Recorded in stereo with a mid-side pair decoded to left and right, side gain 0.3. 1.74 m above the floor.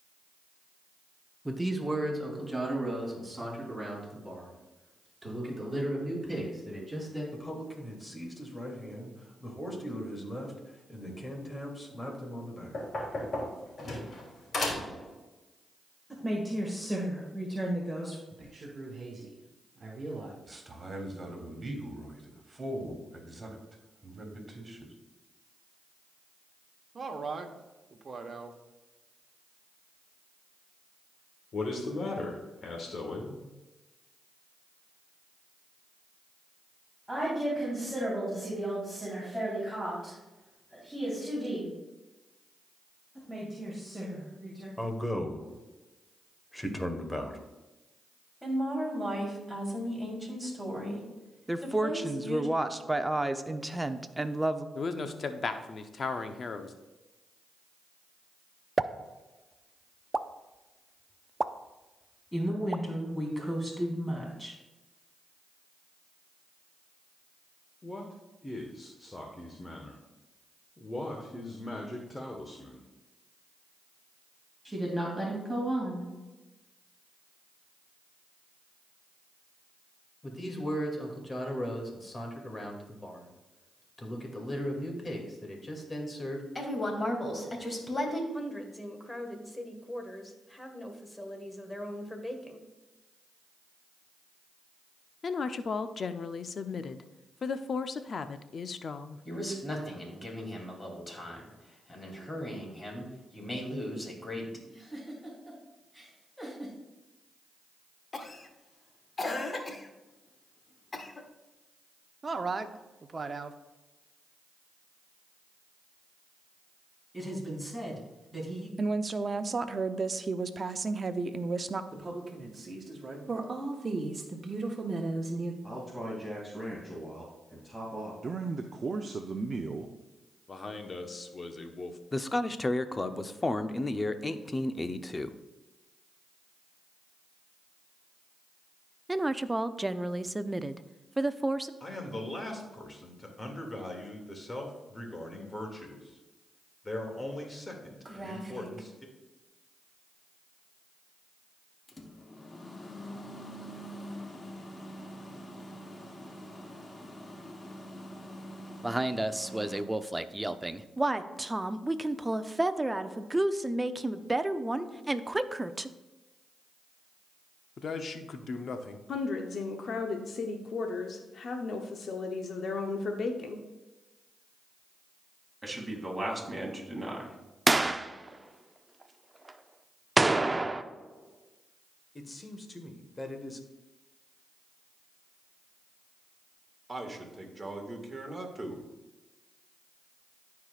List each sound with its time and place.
1.4 s a man speaking: 5° right, 1.1 m
7.3 s a man speaking: 20° left, 3 m
12.7 s knocking: 60° left, 3 m
16.1 s a woman speaking: 5° right, 1.8 m
18.3 s a man speaking: 55° right, 2.0 m
20.5 s a man speaking: 30° right, 3 m
26.9 s a man speaking: 45° right, 1.3 m
31.5 s a man speaking: 65° left, 1.7 m
37.1 s a woman speaking: straight ahead, 4 m
43.1 s a woman speaking: straight ahead, 3 m
44.8 s a man speaking: 15° left, 1.5 m
48.4 s a woman speaking: 5° left, 3.5 m
51.5 s a woman speaking: 10° right, 0.7 m
54.8 s a man speaking: 60° left, 0.9 m
58.8 s a pop: 25° right, 0.5 m
62.3 s a woman speaking: 15° left, 3.5 m
67.8 s a man speaking: 25° left, 1.4 m
74.7 s a woman speaking: 5° right, 2.5 m
80.2 s a man speaking: 35° left, 2.5 m
86.5 s a woman speaking: 35° left, 2.5 m
88.3 s a woman speaking: 15° left, 1.7 m
95.2 s a woman speaking: 60° left, 0.6 m
99.2 s a man speaking: 30° left, 3 m
104.7 s a giggle: straight ahead, 4 m
108.1 s a cough: 45° left, 1.1 m
112.2 s a man speaking: 40° right, 0.8 m
117.1 s a man speaking: 5° left, 3.5 m
118.8 s a woman speaking: 45° right, 0.7 m
121.9 s a man speaking: 35° right, 1.7 m
123.3 s a woman speaking: 35° right, 1.3 m
125.6 s a man speaking: straight ahead, 3 m
128.2 s a man speaking: 45° right, 0.7 m
130.5 s a man speaking: 50° left, 1.2 m
132.1 s a man speaking: 30° left, 0.7 m
139.1 s a woman speaking: 15° right, 0.6 m
141.8 s a man speaking: 30° left, 2.5 m
148.1 s a woman speaking: 20° right, 3 m
151.9 s a microwave: 35° left, 1.1 m
158.8 s a man speaking: 10° right, 0.7 m
161.0 s a woman speaking: 15° right, 0.7 m
167.8 s a man speaking: 65° left, 0.9 m
169.1 s a woman speaking: 70° left, 0.8 m
175.6 s a man speaking: 15° right, 2.5 m
177.7 s a gunshot: 25° right, 0.5 m
182.2 s a man speaking: 35° left, 1.5 m
186.9 s a man speaking: 25° right, 1.9 m